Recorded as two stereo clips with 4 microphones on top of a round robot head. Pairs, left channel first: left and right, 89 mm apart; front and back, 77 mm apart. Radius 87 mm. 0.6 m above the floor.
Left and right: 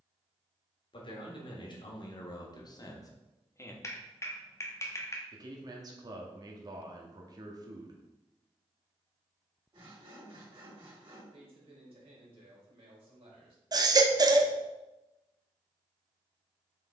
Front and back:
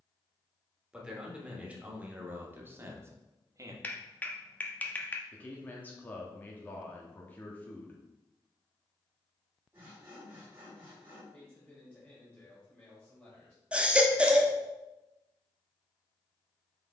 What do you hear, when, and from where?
0.9 s a man speaking: 100° left, 2 m; by 3.7 s 145° left, 1.5 m
3.8 s a clap: 55° left, 1.0 m
5.3 s a man speaking: 65° right, 1.1 m
9.7 s sawing: 115° right, 3 m
11.3 s a man speaking: 80° right, 3.5 m
13.7 s a baby crying: 110° right, 0.8 m